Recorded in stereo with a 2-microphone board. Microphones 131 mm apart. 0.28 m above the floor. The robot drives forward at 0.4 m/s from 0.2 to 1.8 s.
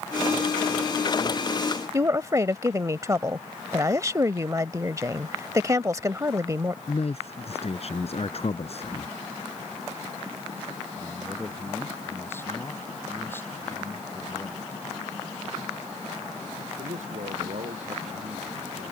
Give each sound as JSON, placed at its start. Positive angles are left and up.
{"t": 1.9, "sound": "a woman speaking", "side_deg": -25}
{"t": 6.9, "sound": "a man speaking", "side_deg": 55}
{"t": 11.0, "sound": "a man speaking", "side_deg": 15}
{"t": 16.8, "sound": "a man speaking", "side_deg": -70}